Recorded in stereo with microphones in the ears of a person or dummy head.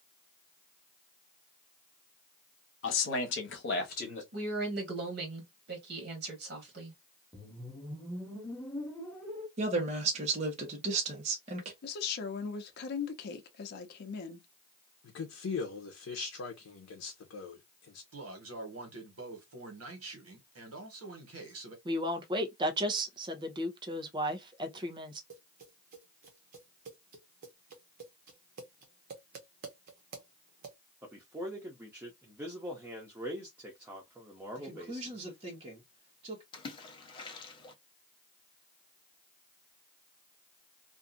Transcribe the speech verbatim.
a slanting cleft in the... We were in the gloaming, Becky answered softly. The other masters lived at a distance, and... Missus Sherwin was cutting the cake as I came in. We could feel the fish striking against the boat. Its slugs are wanted both for night shooting and also in case of... We won't wait, Duchess, said the Duke to his wife at three minutes. But before they could reach it, invisible hands raised Tick-Tock from the marble basin. Conclusions of thinking. Till...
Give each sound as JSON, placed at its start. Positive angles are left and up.
{"t": 2.8, "sound": "a man speaking", "side_deg": 65, "distance_m": 1.2}
{"t": 4.3, "sound": "a woman speaking", "side_deg": -60, "distance_m": 1.3}
{"t": 7.3, "sound": "a whoosh", "side_deg": 10, "distance_m": 0.7}
{"t": 9.6, "sound": "a woman speaking", "side_deg": -40, "distance_m": 0.9}
{"t": 11.8, "sound": "a woman speaking", "side_deg": 60, "distance_m": 0.8}
{"t": 15.0, "sound": "a man speaking", "side_deg": 80, "distance_m": 0.7}
{"t": 18.1, "sound": "a man speaking", "side_deg": -80, "distance_m": 1.3}
{"t": 21.9, "sound": "a woman speaking", "side_deg": -30, "distance_m": 0.7}
{"t": 25.3, "sound": "tapping", "side_deg": -50, "distance_m": 0.6}
{"t": 31.0, "sound": "a man speaking", "side_deg": -5, "distance_m": 0.5}
{"t": 34.5, "sound": "a man speaking", "side_deg": -35, "distance_m": 1.1}
{"t": 36.5, "sound": "a splash", "side_deg": 25, "distance_m": 0.9}